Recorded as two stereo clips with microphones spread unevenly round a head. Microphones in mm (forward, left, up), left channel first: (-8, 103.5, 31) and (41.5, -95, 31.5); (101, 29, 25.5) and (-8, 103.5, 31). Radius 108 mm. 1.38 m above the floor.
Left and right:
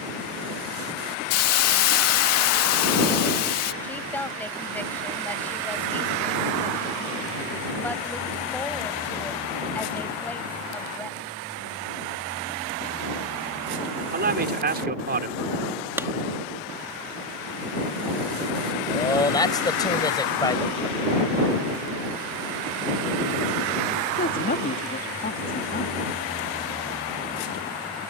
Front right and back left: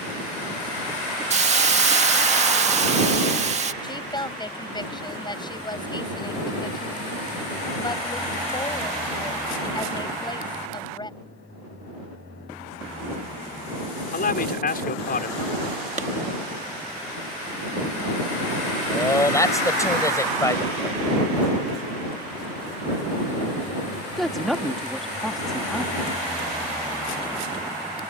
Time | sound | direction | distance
1.3 | a hiss | 110° left | ?
3.8 | a woman speaking | 20° left | ?
14.1 | a man speaking | 30° right | ?
16.0 | a clap | 155° right | ?
18.9 | a man speaking | 30° left | ?
24.1 | a woman speaking | 55° left | ?